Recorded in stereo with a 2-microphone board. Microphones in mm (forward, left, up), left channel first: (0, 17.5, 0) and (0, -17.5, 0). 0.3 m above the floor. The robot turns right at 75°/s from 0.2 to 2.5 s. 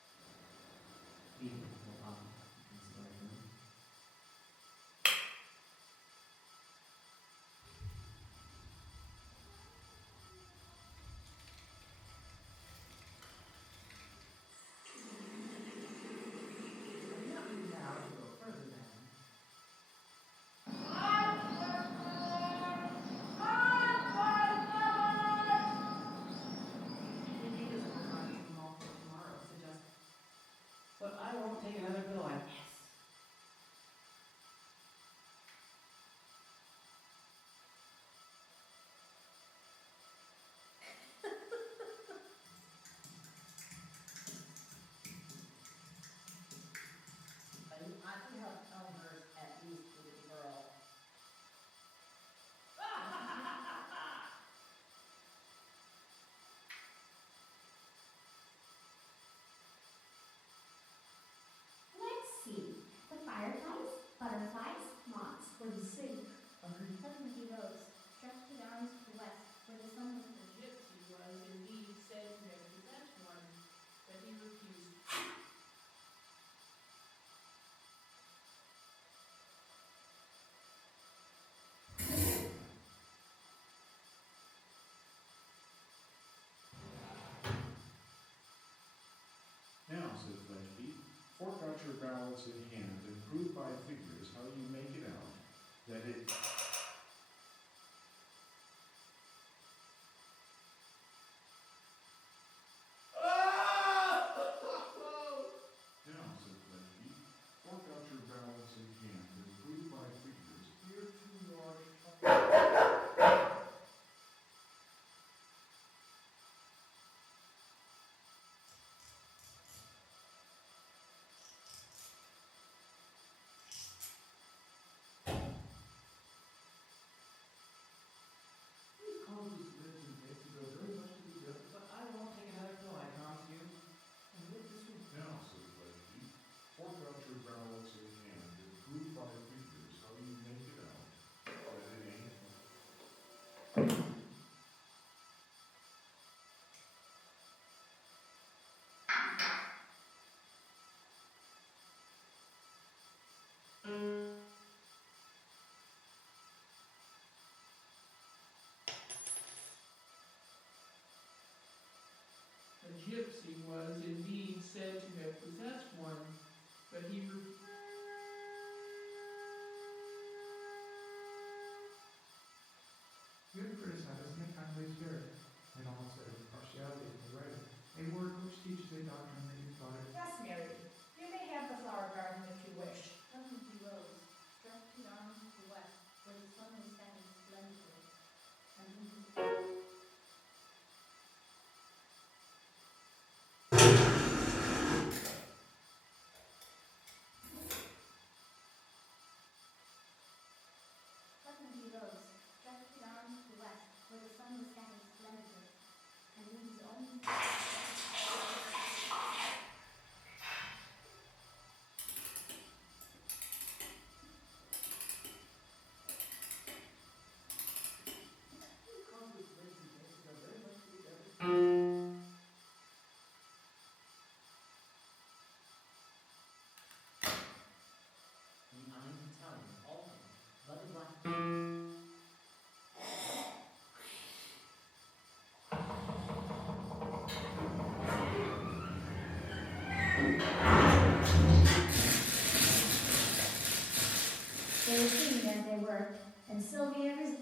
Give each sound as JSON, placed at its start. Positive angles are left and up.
{"t": 1.4, "sound": "a man speaking", "azimuth_deg": -65, "distance_m": 1.1}
{"t": 5.0, "sound": "breaking glass", "side_deg": -45, "distance_m": 0.5}
{"t": 7.6, "sound": "a child speaking", "side_deg": 0, "distance_m": 0.7}
{"t": 14.5, "sound": "a running tap", "side_deg": 30, "distance_m": 0.7}
{"t": 17.1, "sound": "a man speaking", "side_deg": 60, "distance_m": 1.8}
{"t": 20.7, "sound": "a shout", "side_deg": 45, "distance_m": 1.6}
{"t": 27.4, "sound": "a woman speaking", "side_deg": -20, "distance_m": 1.1}
{"t": 28.8, "sound": "a sliding door", "side_deg": -15, "distance_m": 1.5}
{"t": 31.0, "sound": "a man speaking", "side_deg": -25, "distance_m": 1.1}
{"t": 32.4, "sound": "whispering", "side_deg": -35, "distance_m": 1.3}
{"t": 35.5, "sound": "a finger snap", "side_deg": 45, "distance_m": 0.9}
{"t": 40.8, "sound": "a giggle", "side_deg": -10, "distance_m": 0.5}
{"t": 42.5, "sound": "typing on a keyboard", "side_deg": -20, "distance_m": 0.9}
{"t": 47.7, "sound": "a woman speaking", "side_deg": -45, "distance_m": 1.4}
{"t": 52.8, "sound": "laughter", "side_deg": -5, "distance_m": 1.3}
{"t": 56.7, "sound": "a finger snap", "side_deg": -60, "distance_m": 1.5}
{"t": 61.9, "sound": "a woman speaking", "side_deg": -30, "distance_m": 1.6}
{"t": 65.6, "sound": "a woman speaking", "side_deg": -15, "distance_m": 1.4}
{"t": 67.0, "sound": "a woman speaking", "side_deg": 5, "distance_m": 1.4}
{"t": 70.3, "sound": "a woman speaking", "side_deg": -40, "distance_m": 1.6}
{"t": 75.0, "sound": "tape being pulled", "side_deg": -20, "distance_m": 1.4}
{"t": 81.9, "sound": "a zipper", "side_deg": -75, "distance_m": 1.8}
{"t": 86.7, "sound": "a drawer", "side_deg": 55, "distance_m": 1.1}
{"t": 89.9, "sound": "a man speaking", "side_deg": 25, "distance_m": 1.3}
{"t": 96.3, "sound": "a camera shutter", "side_deg": 40, "distance_m": 1.4}
{"t": 103.1, "sound": "crying", "side_deg": 30, "distance_m": 1.8}
{"t": 106.0, "sound": "a man speaking", "side_deg": 45, "distance_m": 1.6}
{"t": 110.8, "sound": "a man speaking", "side_deg": 35, "distance_m": 1.5}
{"t": 112.2, "sound": "a dog barking", "side_deg": 90, "distance_m": 1.1}
{"t": 118.7, "sound": "cutlery clinking", "side_deg": -15, "distance_m": 1.0}
{"t": 125.2, "sound": "a door slam", "side_deg": 60, "distance_m": 1.9}
{"t": 129.0, "sound": "a man speaking", "side_deg": 35, "distance_m": 1.3}
{"t": 131.7, "sound": "a man speaking", "side_deg": -5, "distance_m": 1.0}
{"t": 135.1, "sound": "a man speaking", "side_deg": 20, "distance_m": 1.0}
{"t": 141.5, "sound": "a door slam", "side_deg": -20, "distance_m": 0.6}
{"t": 146.7, "sound": "a finger snap", "side_deg": -35, "distance_m": 1.4}
{"t": 149.1, "sound": "a clap", "side_deg": -50, "distance_m": 1.6}
{"t": 153.8, "sound": "a piano", "side_deg": 15, "distance_m": 1.5}
{"t": 158.9, "sound": "a dropped coin", "side_deg": -70, "distance_m": 0.6}
{"t": 162.8, "sound": "a woman speaking", "side_deg": 35, "distance_m": 1.4}
{"t": 167.6, "sound": "a flute", "side_deg": 5, "distance_m": 1.0}
{"t": 173.5, "sound": "a man speaking", "side_deg": -65, "distance_m": 1.9}
{"t": 180.1, "sound": "a woman speaking", "side_deg": -10, "distance_m": 1.2}
{"t": 183.3, "sound": "a woman speaking", "side_deg": 10, "distance_m": 1.2}
{"t": 189.4, "sound": "a piano", "side_deg": 20, "distance_m": 1.3}
{"t": 193.7, "sound": "a drill", "side_deg": 5, "distance_m": 1.7}
{"t": 195.1, "sound": "a camera shutter", "side_deg": -10, "distance_m": 1.8}
{"t": 197.3, "sound": "a zipper", "side_deg": -60, "distance_m": 0.6}
{"t": 201.4, "sound": "a woman speaking", "side_deg": 10, "distance_m": 1.3}
{"t": 207.2, "sound": "dripping", "side_deg": -20, "distance_m": 0.7}
{"t": 209.6, "sound": "a hiss", "side_deg": -55, "distance_m": 1.3}
{"t": 212.0, "sound": "a camera shutter", "side_deg": 50, "distance_m": 1.4}
{"t": 218.8, "sound": "a man speaking", "side_deg": -25, "distance_m": 1.0}
{"t": 221.4, "sound": "a piano", "side_deg": 20, "distance_m": 1.6}
{"t": 226.8, "sound": "a crack", "side_deg": -70, "distance_m": 0.6}
{"t": 228.7, "sound": "a man speaking", "side_deg": -25, "distance_m": 1.0}
{"t": 231.2, "sound": "a piano", "side_deg": -25, "distance_m": 0.6}
{"t": 232.9, "sound": "breathing", "side_deg": 50, "distance_m": 0.7}
{"t": 235.7, "sound": "knocking", "side_deg": 25, "distance_m": 1.0}
{"t": 237.3, "sound": "a sliding door", "side_deg": 55, "distance_m": 1.3}
{"t": 241.9, "sound": "crumpling", "side_deg": -60, "distance_m": 0.8}
{"t": 244.9, "sound": "a woman speaking", "side_deg": -15, "distance_m": 0.9}